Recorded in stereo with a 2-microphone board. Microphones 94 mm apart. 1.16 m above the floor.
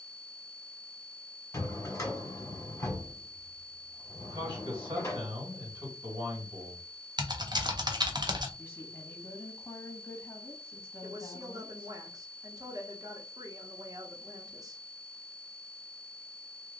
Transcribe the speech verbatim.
Koshka sat down and took the wine bowl. Do you see any good in acquiring good habits instead of bad ones? It was sealed up in wax, and Toda had got it free on the way out of Atlantis.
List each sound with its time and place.
1.5 s a drawer: 30° left (ahead or behind), 1.1 m
4.2 s a man speaking: 50° right (ahead or behind), 1.7 m
7.2 s typing on a keyboard: 45° right (ahead or behind), 0.5 m
8.6 s a woman speaking: 20° left (ahead or behind), 1.2 m
11.0 s a woman speaking: 35° right (ahead or behind), 1.1 m